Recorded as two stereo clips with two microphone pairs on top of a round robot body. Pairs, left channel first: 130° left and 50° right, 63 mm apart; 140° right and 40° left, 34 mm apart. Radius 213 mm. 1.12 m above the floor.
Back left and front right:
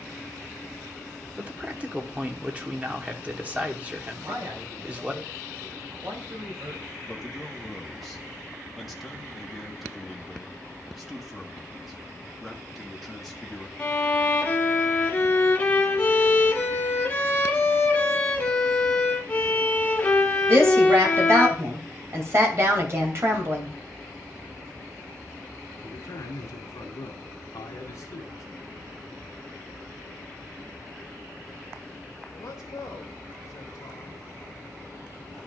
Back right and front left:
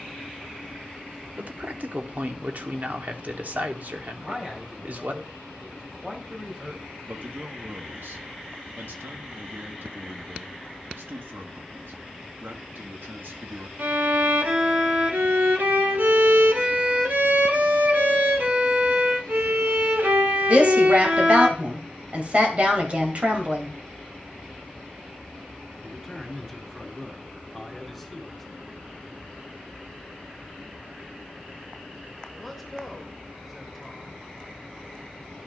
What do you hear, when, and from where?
1.4 s a man speaking: 10° left, 1.3 m
4.1 s a man speaking: 25° right, 4 m
7.1 s a man speaking: 35° left, 1.4 m
13.8 s a violin: 65° left, 0.8 m
20.5 s a woman speaking: 10° right, 3 m
25.8 s a man speaking: 125° left, 2.5 m
32.3 s a man speaking: 130° left, 2.0 m